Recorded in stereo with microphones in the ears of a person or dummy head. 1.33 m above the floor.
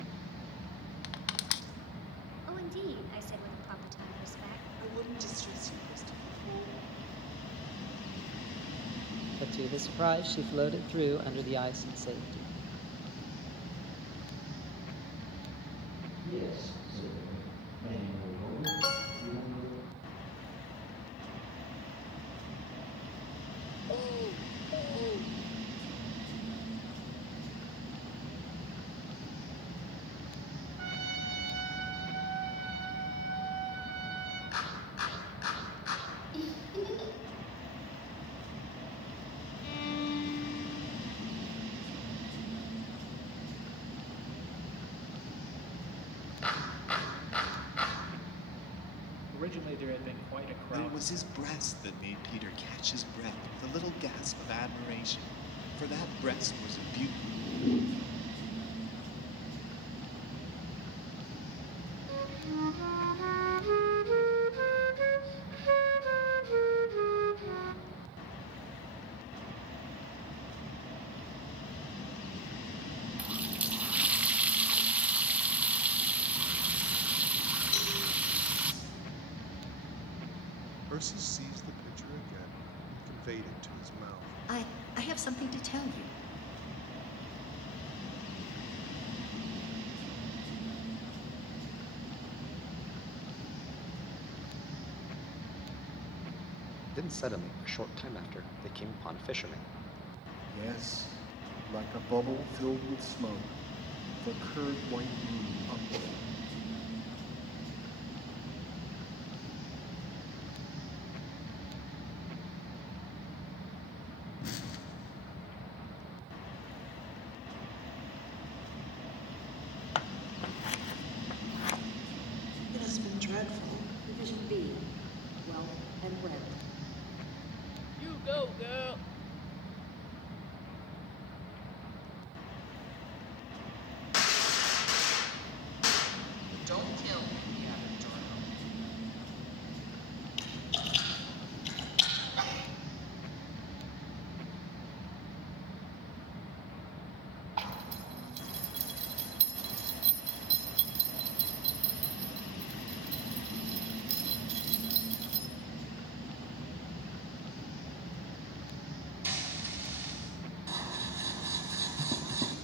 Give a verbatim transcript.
Oh, indeed, I said with a proper tone of respect. I wouldn't distress you, Christopher. But to his surprise, she floated through under the ice in safety. Yes, Originally, there had been quite a crowd. It was his breast that made Peter catch his breath with a little gasp of admiration, for that breast was a beauty. Percy seized the picture again and conveyed it to his mouth. I, I have something to tell you. Then suddenly, a short time after, they came upon a fisherman. Yes, like a bubble filled with smoke, the curved white moon uplifted. Dreadful. Division B. Wealth and rent. You go, girl. Don't kill me, Abbott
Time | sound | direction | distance
1.0 | crushing | 60° left (ahead or behind) | 1.1 m
2.5 | a woman speaking | 75° right (ahead or behind) | 2.5 m
4.8 | a woman speaking | 80° right | 3.5 m
9.4 | a man speaking | 30° right (ahead or behind) | 1.0 m
16.2 | a man speaking | 30° right (ahead or behind) | 8.5 m
18.6 | an alarm | 25° left (ahead or behind) | 3.5 m
23.9 | a bird | 55° left (ahead or behind) | 0.9 m
30.8 | a trumpet | 85° right | 10 m
34.5 | a clap | 85° left | 9.5 m
36.3 | a giggle | centre (ahead or behind) | 9.5 m
39.6 | a violin | 50° left (ahead or behind) | 1.0 m
46.4 | a clap | 5° left (ahead or behind) | 6 m
49.3 | a man speaking | 50° right (ahead or behind) | 3 m
50.7 | a man speaking | 65° left (ahead or behind) | 1.9 m
57.2 | a whoosh | 35° left (ahead or behind) | 2.5 m
62.1 | a flute | 60° right (ahead or behind) | 1.0 m
73.2 | a running tap | 5° right (ahead or behind) | 1.1 m
77.7 | a cowbell | 40° left (ahead or behind) | 8.5 m
80.9 | a man speaking | 55° right (ahead or behind) | 1.2 m
84.5 | a woman speaking | 45° left (ahead or behind) | 2.5 m
96.9 | a man speaking | centre (ahead or behind) | 1.2 m
100.5 | a man speaking | 20° right (ahead or behind) | 2.5 m
105.9 | a whoosh | 45° right (ahead or behind) | 5 m
114.4 | an explosion | 45° left (ahead or behind) | 0.5 m
120.0 | scissors | 35° left (ahead or behind) | 0.8 m
122.7 | a woman speaking | 65° right (ahead or behind) | 4 m
124.1 | a woman speaking | 50° right (ahead or behind) | 4.5 m
128.0 | a child speaking | 10° left (ahead or behind) | 0.9 m
134.1 | a gunshot | 75° left (ahead or behind) | 2.5 m
136.5 | a woman speaking | 80° right | 6.5 m
140.4 | typing on a keyboard | 40° left (ahead or behind) | 8.5 m
142.2 | a sneeze | 70° right (ahead or behind) | 7.5 m
147.6 | a zipper | 35° right (ahead or behind) | 4 m
159.2 | frying | 10° right (ahead or behind) | 4.5 m
160.7 | scissors | 15° right (ahead or behind) | 2.5 m